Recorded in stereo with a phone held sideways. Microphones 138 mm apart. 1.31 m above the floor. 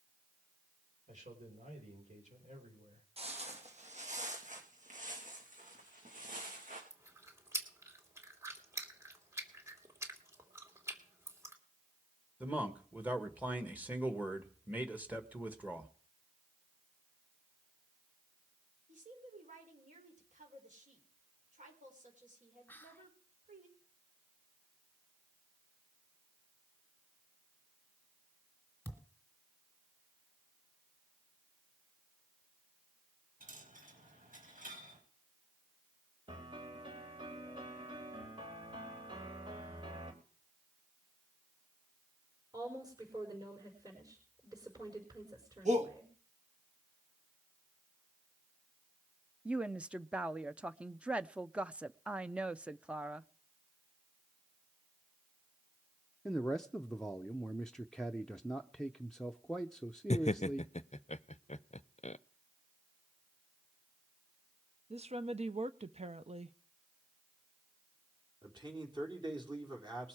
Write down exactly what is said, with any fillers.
I shall deny the engagement everywhere. The monk, without replying a single word, made a step to withdraw. He seemed to be riding merely to cover the sheep, trifles such as he had never previously. Almost before the gnome had finished, the disappointed princess turned oh. away. You and Mister Bowley are talking dreadful gossip, I know, said Clara. In the rest of the volume, where Mister Caddy does not take himself quite so seriously... This remedy worked, apparently. Obtaining thirty days leave of absence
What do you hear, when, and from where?
1.1 s a man speaking: 70° right (ahead or behind), 4.5 m
3.2 s footsteps: 45° right (ahead or behind), 2.5 m; by 6.8 s 75° right (ahead or behind), 5 m
6.9 s chewing: 20° right (ahead or behind), 2.5 m
12.4 s a man speaking: 10° right (ahead or behind), 1.6 m
18.9 s a woman speaking: 70° right (ahead or behind), 5 m
22.7 s whispering: 15° left (ahead or behind), 1.0 m
28.9 s a thud: 15° left (ahead or behind), 2.5 m
33.4 s a dropped coin: 80° right, 4.5 m
36.3 s a piano: 40° right (ahead or behind), 3 m
42.5 s a woman speaking: 30° right (ahead or behind), 5 m
45.6 s a shout: 60° right (ahead or behind), 1.8 m
49.5 s a woman speaking: 10° right (ahead or behind), 0.5 m
56.2 s a man speaking: 5° left (ahead or behind), 0.6 m
60.1 s laughter: 55° left (ahead or behind), 0.5 m
64.9 s a woman speaking: 50° right (ahead or behind), 0.8 m
68.4 s a man speaking: 35° right (ahead or behind), 3.5 m